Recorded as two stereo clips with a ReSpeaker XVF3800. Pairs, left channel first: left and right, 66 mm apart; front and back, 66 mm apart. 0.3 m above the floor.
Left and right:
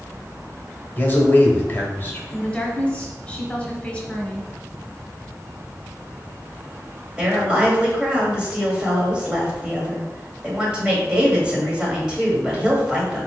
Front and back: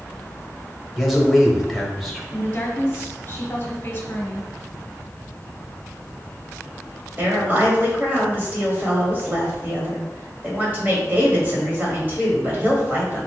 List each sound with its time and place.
1.0 s a man speaking: 90° left, 0.9 m
2.3 s a woman speaking: 25° left, 1.0 m
7.2 s a woman speaking: 155° right, 1.3 m